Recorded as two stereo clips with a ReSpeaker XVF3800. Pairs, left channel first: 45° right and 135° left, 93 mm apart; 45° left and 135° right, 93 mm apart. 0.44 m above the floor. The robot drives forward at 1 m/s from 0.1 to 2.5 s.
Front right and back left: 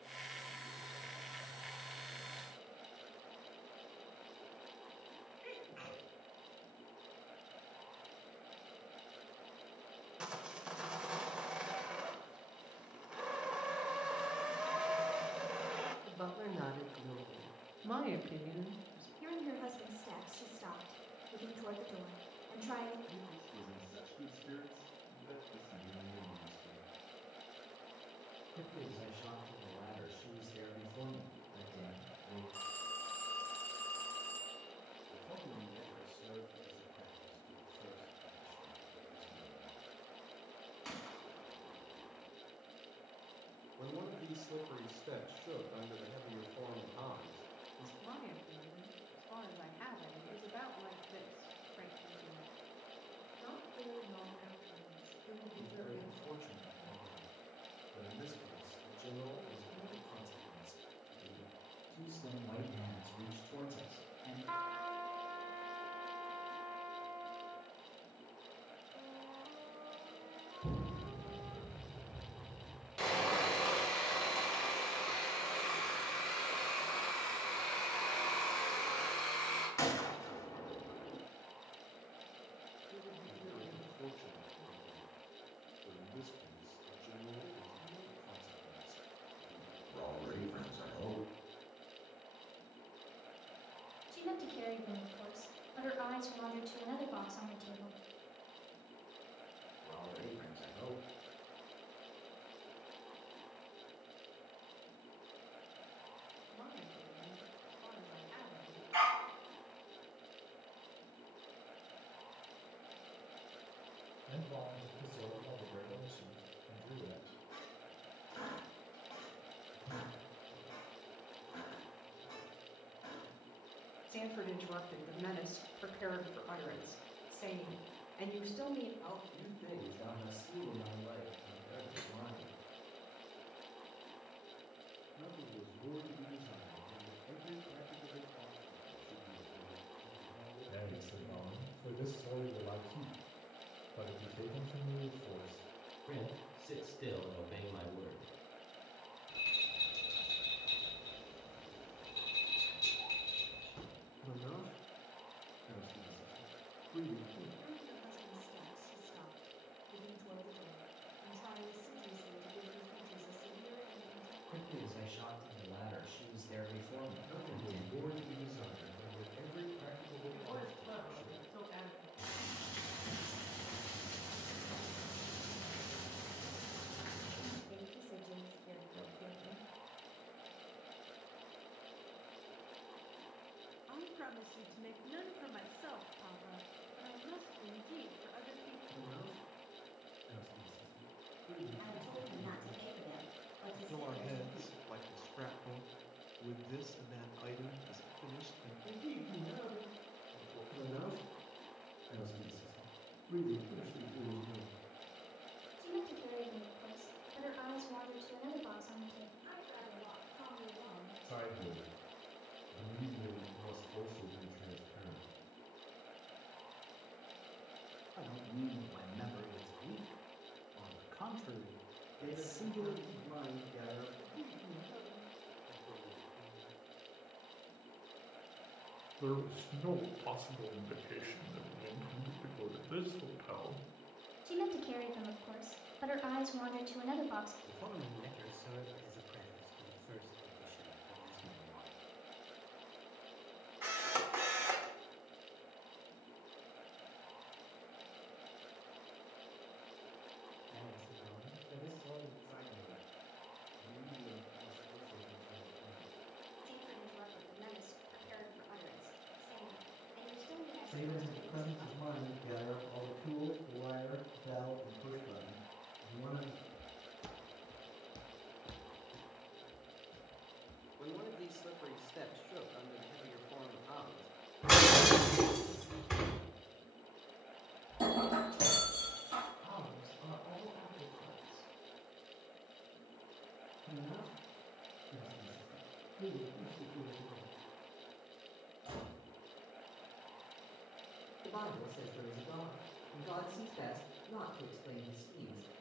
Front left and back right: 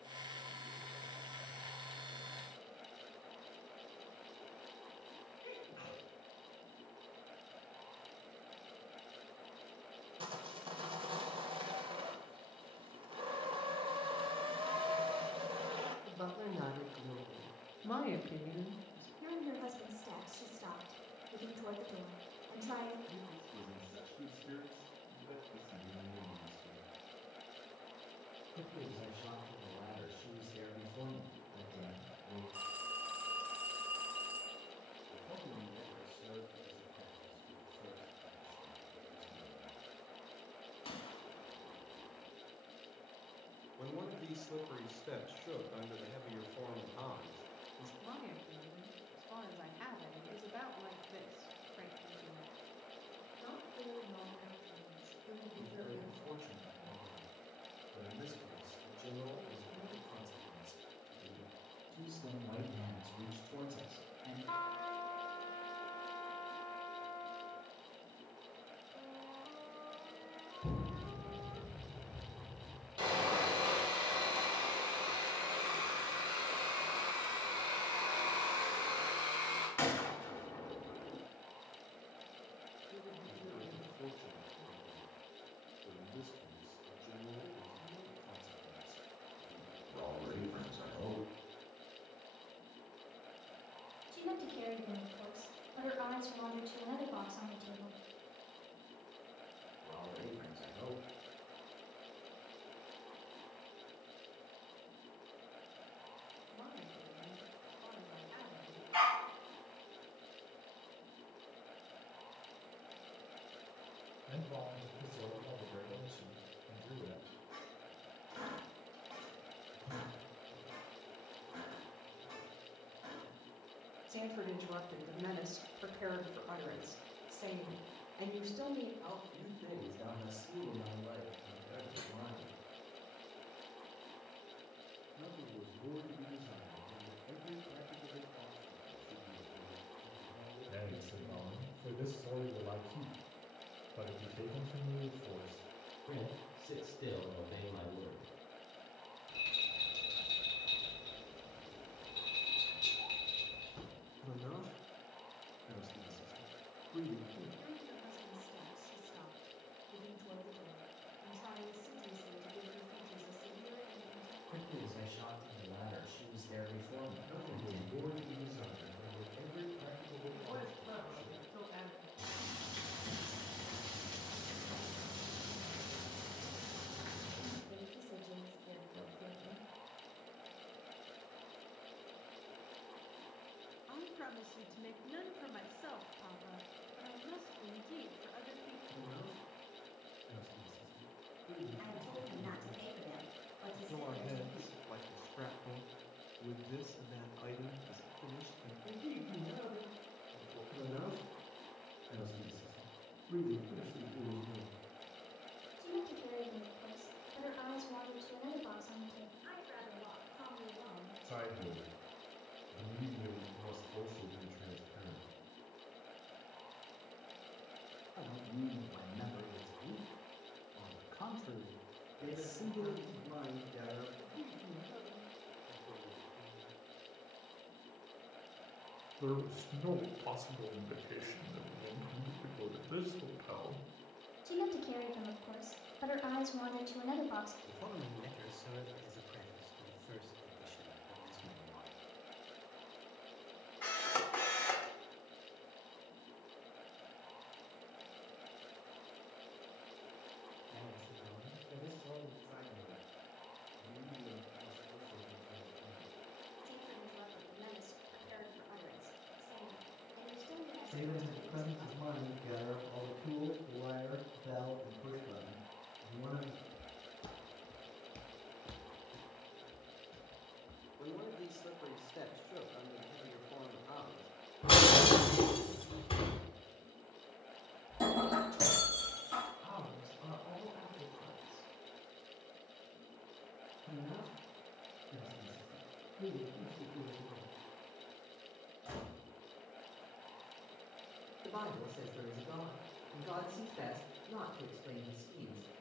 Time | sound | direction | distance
5.4 | a sneeze | 40° left | 1.9 m
10.2 | sawing | 145° right | 0.6 m
16.1 | a woman speaking | 150° right | 0.9 m
17.8 | a woman speaking | 80° left | 0.9 m
19.2 | a woman speaking | 150° right | 0.9 m
23.1 | a man speaking | 150° right | 3 m
28.5 | a man speaking | 140° right | 2.5 m
32.5 | a phone ringing | 80° right | 0.6 m
35.1 | a man speaking | 135° right | 3.5 m
40.9 | a gunshot | 45° left | 0.8 m
43.8 | a man speaking | 130° left | 1.0 m
48.0 | a woman speaking | 60° right | 0.8 m
53.4 | a woman speaking | 15° left | 1.3 m
55.3 | a man speaking | 95° right | 1.5 m
61.9 | a man speaking | 110° right | 2.5 m
64.5 | a trumpet | 70° left | 1.0 m
68.9 | a flute | 150° left | 0.8 m
70.6 | an explosion | 55° right | 1.6 m
73.0 | sawing | 130° right | 1.8 m
79.8 | a gunshot | 10° right | 0.9 m
82.9 | a man speaking | 25° left | 0.9 m
89.9 | a man speaking | 105° right | 2 m
94.1 | a woman speaking | 130° right | 2.5 m
99.8 | a man speaking | 105° right | 1.3 m
106.5 | a woman speaking | 140° right | 1.7 m
108.9 | a dog barking | 170° right | 3.5 m
114.3 | a man speaking | 150° left | 2.5 m
117.2 | a squeak | 90° right | 2 m
124.1 | a woman speaking | 110° right | 1.3 m
129.0 | a man speaking | 100° right | 1.6 m
131.9 | dripping | 145° right | 1.2 m
135.2 | a man speaking | 150° right | 3.5 m
140.7 | a man speaking | 70° right | 1.8 m
146.1 | a man speaking | 35° left | 1.7 m
149.3 | a rattle | 95° right | 3 m
154.2 | a man speaking | 30° right | 0.8 m
157.6 | a woman speaking | 150° left | 1.2 m
164.5 | a man speaking | 150° right | 1.9 m
167.3 | a man speaking | 120° right | 1.4 m
170.3 | a woman speaking | 145° right | 3 m
172.2 | boiling | 110° right | 2 m
177.7 | a woman speaking | 155° right | 1.3 m
183.9 | a woman speaking | 95° left | 0.7 m
188.9 | a man speaking | 65° left | 1.2 m
191.8 | a woman speaking | 165° left | 3.5 m
193.7 | a man speaking | 30° left | 0.8 m
198.8 | a man speaking | 140° right | 2 m
200.7 | a man speaking | 165° right | 3 m
205.8 | a woman speaking | 85° left | 1.4 m
209.4 | a woman speaking | 150° left | 3 m
211.2 | a man speaking | 65° right | 1.8 m
218.2 | a man speaking | 50° left | 0.9 m
222.2 | a man speaking | 175° right | 3.5 m
224.2 | a man speaking | 165° left | 1.0 m
229.2 | a man speaking | 165° right | 0.9 m
234.4 | a woman speaking | 60° left | 1.1 m
237.6 | a man speaking | 145° left | 0.8 m
243.8 | a camera shutter | 95° left | 1.1 m
250.7 | a man speaking | straight behind | 1.4 m
252.4 | a man speaking | 105° right | 1.4 m
256.6 | a woman speaking | 150° right | 1.5 m
260.9 | a man speaking | 90° right | 3 m
266.7 | footsteps | 70° left | 1.0 m
271.0 | a man speaking | 35° left | 1.0 m
274.6 | breaking glass | 45° left | 1.2 m
277.9 | breaking glass | 175° left | 3 m
279.6 | a woman speaking | 155° left | 3 m
283.9 | a man speaking | 150° left | 3 m
288.9 | a gunshot | 160° left | 1.9 m
291.4 | a woman speaking | 70° right | 1.5 m